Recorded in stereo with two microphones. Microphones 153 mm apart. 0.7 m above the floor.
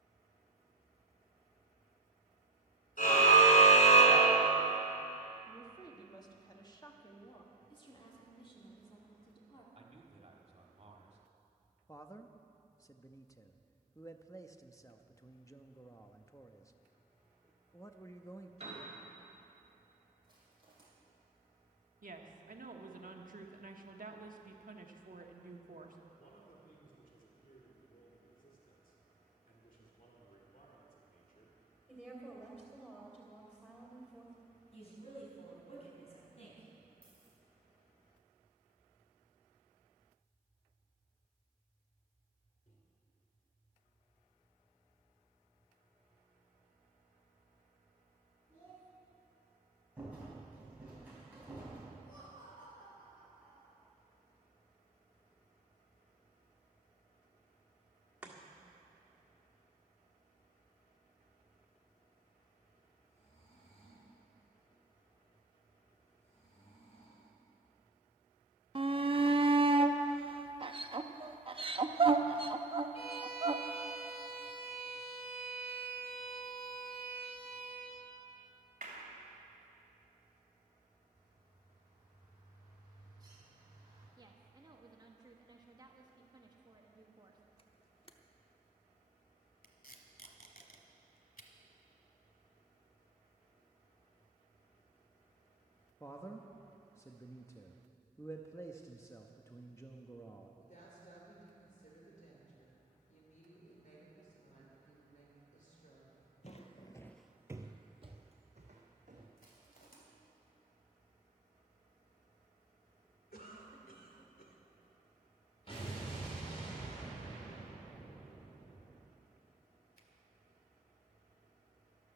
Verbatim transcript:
I'm afraid you must have had a shocking walk. Mister asked permission of his uncle to depart. I knew that I was on Mars. Father, said Benito, who had placed himself between Joam Garral and Torres, what were you going to do? Yes, I know it was an untruth, and I shall doubtless be punished for it in due course. One of the things which has appeared in the world of existence, and which is one of the requirements of nature. He therefore left the law to walk silently forth. He's really full of wickedness, I think. Father, said Benito, who had placed himself between Joam Garral. Doubts doubly consider the danger. He immediately made up his mind that he would make this stroke.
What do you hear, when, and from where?
3.0 s a car horn: 65° left (ahead or behind), 3 m; by 4.7 s 30° left (ahead or behind), 1.3 m
5.5 s a woman speaking: 25° left (ahead or behind), 1.4 m
7.7 s a woman speaking: 35° left (ahead or behind), 2 m
9.8 s a man speaking: 45° right (ahead or behind), 1.7 m
11.9 s a man speaking: 20° left (ahead or behind), 0.7 m
18.6 s a piano: 45° right (ahead or behind), 4.5 m
20.2 s crushing: 30° right (ahead or behind), 5.5 m
22.0 s a woman speaking: 65° right (ahead or behind), 1.2 m
26.2 s a man speaking: 65° left (ahead or behind), 2 m
31.9 s a woman speaking: 10° left (ahead or behind), 2.5 m
34.7 s a woman speaking: 45° left (ahead or behind), 4 m
37.0 s a dropped coin: 20° right (ahead or behind), 4.5 m
42.7 s a microwave: 55° left (ahead or behind), 2 m
48.5 s a child speaking: 20° left (ahead or behind), 6 m
50.0 s a rattle: 10° right (ahead or behind), 5.5 m
52.0 s laughter: 75° left (ahead or behind), 5.5 m
58.2 s chopping: 5° right (ahead or behind), 1.7 m
63.1 s snoring: 50° left (ahead or behind), 5.5 m
68.8 s a shout: 35° right (ahead or behind), 0.7 m
72.9 s a violin: 40° left (ahead or behind), 2 m
78.8 s a clap: 60° right (ahead or behind), 2.5 m
81.1 s a bird: 25° right (ahead or behind), 3.5 m
84.2 s a woman speaking: 25° right (ahead or behind), 1.1 m
87.6 s a camera shutter: 40° left (ahead or behind), 0.7 m
89.6 s tape being pulled: 70° left (ahead or behind), 1.2 m
96.0 s a man speaking: 20° left (ahead or behind), 0.7 m
100.6 s a woman speaking: 60° left (ahead or behind), 3 m
106.4 s footsteps: 50° left (ahead or behind), 1.0 m; by 109.3 s 55° right (ahead or behind), 2.5 m
109.4 s crushing: 80° left, 3 m
113.3 s a cough: 75° left (ahead or behind), 1.9 m
115.7 s an explosion: 40° left (ahead or behind), 2.5 m
120.0 s a finger snap: 75° left (ahead or behind), 1.7 m